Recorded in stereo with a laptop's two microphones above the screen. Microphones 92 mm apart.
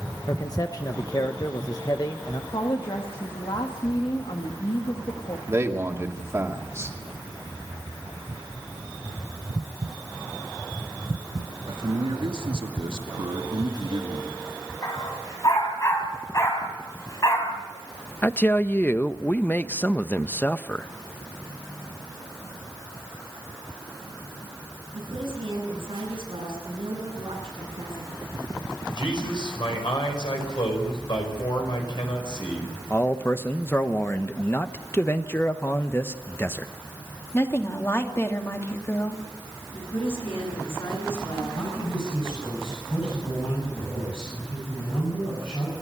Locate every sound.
0.3 s a man speaking: 40° left (ahead or behind), 0.7 m
2.5 s a woman speaking: 60° left (ahead or behind), 1.7 m
5.5 s a man speaking: 30° right (ahead or behind), 2 m
11.7 s a man speaking: 65° right (ahead or behind), 2 m
14.8 s a dog barking: 40° left (ahead or behind), 2.5 m
18.2 s a woman speaking: 20° left (ahead or behind), 0.6 m
24.9 s a woman speaking: 65° right (ahead or behind), 8 m
29.0 s a man speaking: 60° left (ahead or behind), 5 m
32.9 s a man speaking: 25° left (ahead or behind), 1.0 m
37.3 s a woman speaking: 30° left (ahead or behind), 2.5 m
39.7 s a woman speaking: 80° left, 8.5 m
41.5 s a man speaking: 70° left (ahead or behind), 10 m